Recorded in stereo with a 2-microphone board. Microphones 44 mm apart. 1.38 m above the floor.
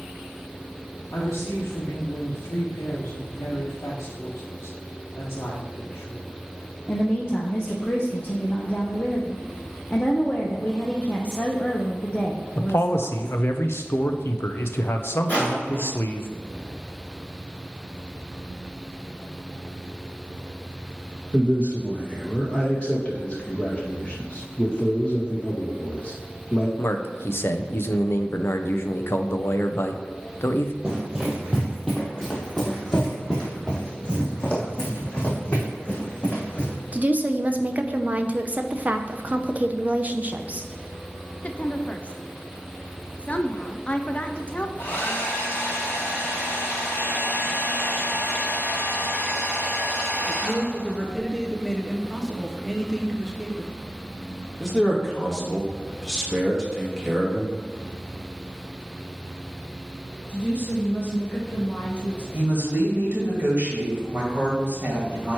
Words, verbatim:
I received from England three pairs of carried fast horses, as I had been sure. In the meantime, Mister Bruce continued on down the road, and unaware that we had encamped so early in the day. The policy of every storekeeper is to have something up his sleeve. Convinced of my error, I accepted his congratulations with those of the other boys. My Mark, he said, using the name Bernard usually called the lawyer by, don't you? To do so, you must make up your mind to accept the fact of complicated relationships. September first. Somehow, I forgot to tell you. With a rapidity that made it impossible for anything to escape it. Is there a constable to spare to take care of him? To do so, you must make up your mind to. He must lead me to negotiate my cardinal's hand in my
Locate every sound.
1.1 s a woman speaking: 80° left, 1.2 m
6.9 s a woman speaking: 25° left (ahead or behind), 0.8 m
12.6 s a man speaking: 60° left (ahead or behind), 0.6 m
15.3 s crushing: 35° left (ahead or behind), 3 m
21.3 s a man speaking: 25° left (ahead or behind), 1.9 m
26.8 s a man speaking: 55° left (ahead or behind), 0.6 m
30.8 s running footsteps: 15° right (ahead or behind), 1.9 m; by 36.7 s 30° left (ahead or behind), 4.5 m
36.9 s a woman speaking: 30° right (ahead or behind), 0.6 m
41.4 s a woman speaking: 30° left (ahead or behind), 0.5 m
44.8 s a hair dryer: 40° left (ahead or behind), 1.6 m
50.3 s a man speaking: centre (ahead or behind), 0.9 m
54.6 s a man speaking: 5° left (ahead or behind), 1.4 m
60.3 s a woman speaking: 40° left (ahead or behind), 1.4 m
62.3 s a woman speaking: 40° right (ahead or behind), 2.5 m